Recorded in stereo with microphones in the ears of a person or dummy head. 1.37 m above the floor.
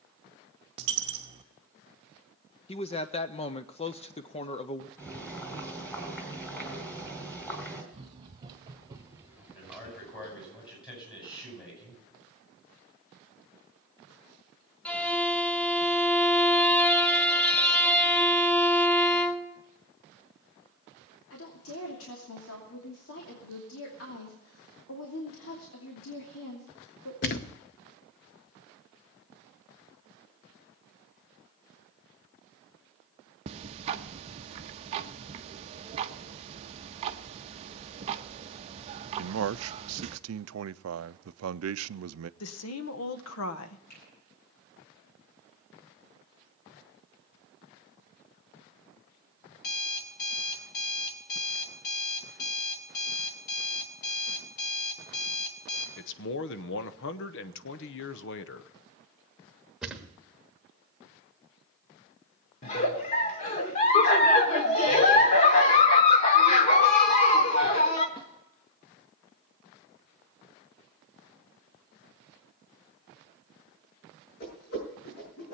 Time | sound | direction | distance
0.8 | a dropped coin | 25° right (ahead or behind) | 0.9 m
2.7 | a man speaking | 25° left (ahead or behind) | 0.5 m
5.0 | boiling | 10° left (ahead or behind) | 3.5 m
7.9 | running footsteps | 30° right (ahead or behind) | 2.5 m
9.5 | a man speaking | 25° left (ahead or behind) | 9.5 m
14.8 | a violin | 10° left (ahead or behind) | 0.7 m
21.3 | a woman speaking | 80° left | 2.5 m
27.2 | a thud | 45° left (ahead or behind) | 0.8 m
33.5 | ticking | 35° right (ahead or behind) | 0.8 m
39.2 | a man speaking | 75° right (ahead or behind) | 0.5 m
42.4 | a woman speaking | 75° left (ahead or behind) | 1.2 m
43.9 | a finger snap | 50° left (ahead or behind) | 9 m
49.5 | an alarm clock | 55° left (ahead or behind) | 2 m
56.0 | a man speaking | 70° left (ahead or behind) | 0.9 m
59.8 | a thud | 5° right (ahead or behind) | 1.4 m
62.6 | a giggle | 25° left (ahead or behind) | 1.1 m
68.2 | a snare drum | 25° left (ahead or behind) | 1.4 m
74.4 | a whoosh | 55° left (ahead or behind) | 6 m